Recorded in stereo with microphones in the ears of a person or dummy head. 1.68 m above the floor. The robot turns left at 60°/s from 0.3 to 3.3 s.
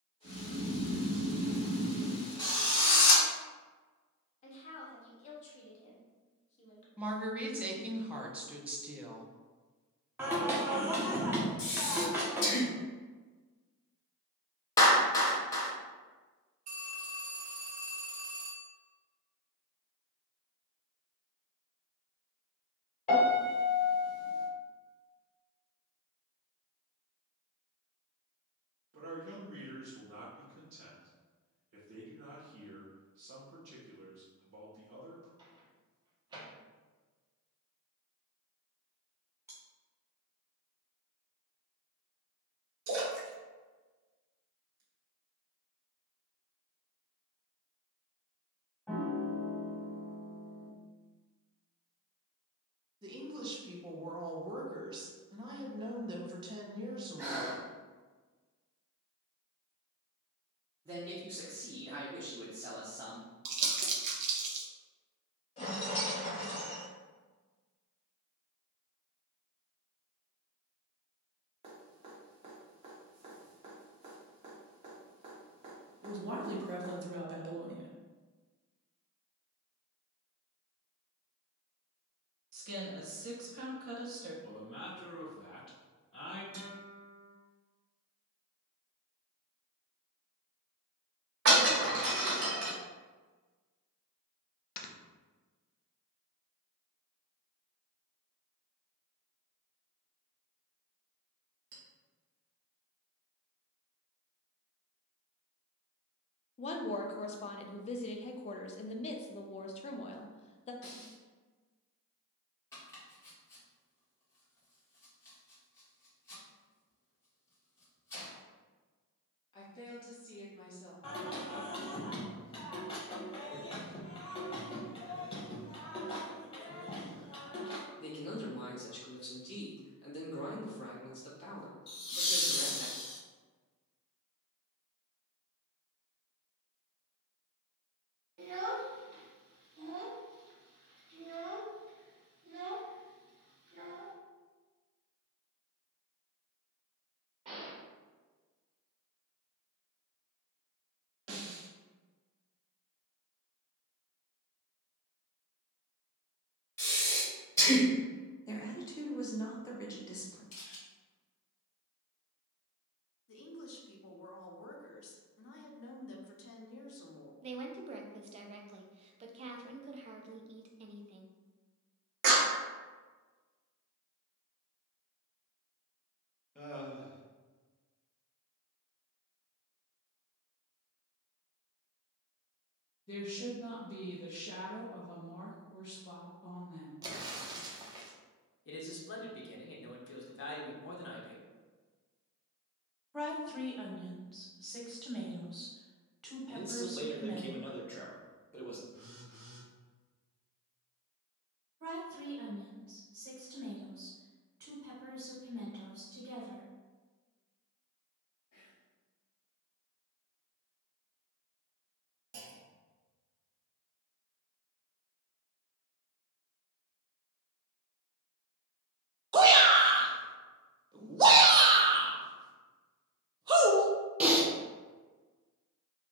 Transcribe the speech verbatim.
And how have you ill-treated him?" he went on. Marguerite's aching heart stood still. But our young readers will not be content if they do not hear some particulars about the other The English people were all workers, and I had known them for ten years or more. Then if you succeed, I wish you would sell us some. It was widely prevalent throughout Babylonia. Skin a six-pound cut of sturgeon. For the matter of that, I... One war correspondent who visited headquarters in the midst of the war's turmoil. The I failed to see it myself. They can undermine such cliffs indeed, and then grind the fragments to powder. But there's a remedy. Their attitude was not the rigid discipline. The English people were all workers, and I had known them for ten years or more. They went to breakfast directly, but Catherine could hardly eat anything. Uh... There should not be the shadow of a mark or spot on them. It is a splendid beginning, and no one feels the value of it more than I do. Fry three onions, six tomatoes, two peppers. An instant later, there came another tremor, but it was. Fry three onions, six tomatoes, two peppers or pimentos together.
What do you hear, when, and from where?
0.2 s snoring: 45° right, 0.8 m; by 2.3 s 165° right, 0.8 m
2.4 s a drill: 155° left, 0.8 m; by 3.2 s 105° left, 0.8 m
4.4 s a woman speaking: 40° left (ahead or behind), 1.0 m
7.0 s a woman speaking: 10° right (ahead or behind), 0.7 m
10.2 s singing: 10° right (ahead or behind), 0.6 m
11.6 s breathing: 55° left (ahead or behind), 0.7 m
14.8 s a clap: 20° left (ahead or behind), 0.9 m
16.7 s a phone ringing: 35° right (ahead or behind), 1.1 m
23.1 s a piano: 45° left (ahead or behind), 1.9 m
28.9 s a man speaking: 60° right (ahead or behind), 1.1 m
35.4 s a microwave: 20° right (ahead or behind), 1.1 m
39.5 s chewing: 10° right (ahead or behind), 0.8 m
42.9 s a splash: 90° right, 1.6 m
48.9 s a piano: 5° left (ahead or behind), 0.9 m
53.0 s a woman speaking: 25° right (ahead or behind), 0.9 m
57.2 s breathing: 10° right (ahead or behind), 1.1 m
60.9 s a man speaking: 25° right (ahead or behind), 0.7 m
63.5 s crumpling: 40° right (ahead or behind), 0.8 m
65.6 s a rattle: 30° left (ahead or behind), 1.5 m
71.6 s dripping: 35° right (ahead or behind), 0.9 m
76.0 s a woman speaking: 60° right (ahead or behind), 1.1 m
82.5 s a woman speaking: 50° right (ahead or behind), 1.4 m
84.4 s a man speaking: 30° left (ahead or behind), 1.9 m
86.5 s a guitar: 75° right (ahead or behind), 1.5 m
91.5 s breaking glass: 65° right (ahead or behind), 1.9 m
94.8 s snoring: 50° left (ahead or behind), 0.5 m
101.7 s a clink: 60° right (ahead or behind), 1.2 m
106.6 s a woman speaking: 35° left (ahead or behind), 0.5 m
110.8 s a snare drum: 65° left (ahead or behind), 1.9 m
112.7 s chopping: 20° left (ahead or behind), 1.8 m
119.5 s a woman speaking: 25° left (ahead or behind), 1.6 m
121.0 s singing: 25° left (ahead or behind), 0.8 m
128.0 s a man speaking: 30° left (ahead or behind), 1.8 m
131.9 s laughter: 35° left (ahead or behind), 1.8 m
138.4 s a child speaking: 55° right (ahead or behind), 1.1 m
147.4 s a gunshot: 35° right (ahead or behind), 1.3 m
151.3 s a snare drum: 75° right (ahead or behind), 1.0 m
156.8 s breathing: 15° left (ahead or behind), 0.8 m
158.5 s a woman speaking: 20° left (ahead or behind), 0.8 m
160.5 s a camera shutter: 50° left (ahead or behind), 1.5 m
163.3 s a woman speaking: 70° left (ahead or behind), 0.7 m
167.4 s a woman speaking: 35° right (ahead or behind), 0.5 m
172.2 s a clap: 60° right (ahead or behind), 0.8 m
176.6 s laughter: 5° left (ahead or behind), 1.2 m
183.1 s a woman speaking: 30° left (ahead or behind), 1.0 m
187.0 s an explosion: 25° right (ahead or behind), 0.7 m
188.7 s a man speaking: 65° left (ahead or behind), 0.9 m
193.1 s a woman speaking: centre (ahead or behind), 0.9 m
196.5 s a man speaking: 10° left (ahead or behind), 0.9 m
198.9 s a phone buzzing: 55° right (ahead or behind), 1.8 m
201.8 s a woman speaking: 40° right (ahead or behind), 1.6 m
208.5 s whispering: 85° left, 0.6 m
212.3 s a clunk: 70° right (ahead or behind), 0.6 m
219.3 s a shout: 20° right (ahead or behind), 0.7 m
224.2 s typing on a keyboard: 5° right (ahead or behind), 0.6 m